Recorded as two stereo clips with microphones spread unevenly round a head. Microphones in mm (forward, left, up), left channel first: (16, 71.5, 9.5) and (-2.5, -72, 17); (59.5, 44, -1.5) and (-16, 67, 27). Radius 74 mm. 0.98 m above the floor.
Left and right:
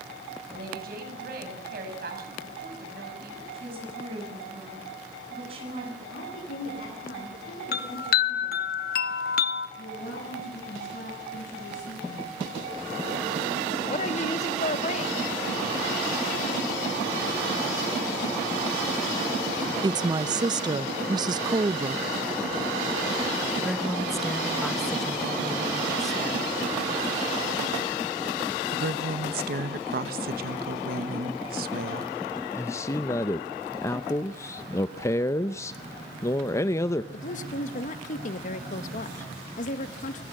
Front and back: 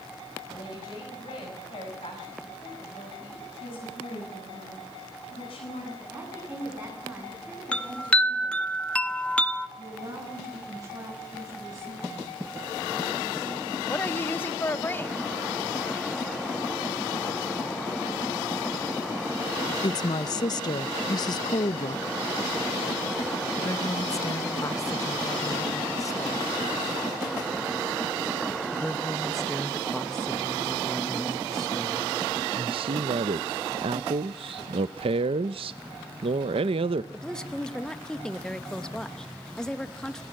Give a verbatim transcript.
And then you drink, drink, carry fashion. Yes, it's very different. But she wanted everything at that time. You're welcome to contract into the season. What are you using for a brake? It's my sister, Missus Colebrook. Bergman stared across the table and stared. Bergman stared across the table and stared. I see neither apples, nor pears, nor any other. The Blueskins were not keeping a very close watch, as they were contra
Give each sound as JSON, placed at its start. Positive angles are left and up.
{"t": 0.5, "sound": "a woman speaking", "azimuth_deg": -70, "distance_m": 7.0}
{"t": 3.5, "sound": "a woman speaking", "azimuth_deg": -45, "distance_m": 8.5}
{"t": 6.0, "sound": "a woman speaking", "azimuth_deg": 100, "distance_m": 8.5}
{"t": 7.7, "sound": "a chime", "azimuth_deg": 60, "distance_m": 1.3}
{"t": 9.8, "sound": "a woman speaking", "azimuth_deg": 120, "distance_m": 9.0}
{"t": 13.9, "sound": "a woman speaking", "azimuth_deg": 40, "distance_m": 2.0}
{"t": 19.8, "sound": "a woman speaking", "azimuth_deg": -35, "distance_m": 0.5}
{"t": 23.6, "sound": "a woman speaking", "azimuth_deg": -5, "distance_m": 1.5}
{"t": 28.7, "sound": "a woman speaking", "azimuth_deg": -90, "distance_m": 1.2}
{"t": 32.5, "sound": "a man speaking", "azimuth_deg": 150, "distance_m": 0.5}
{"t": 37.1, "sound": "a woman speaking", "azimuth_deg": 55, "distance_m": 1.4}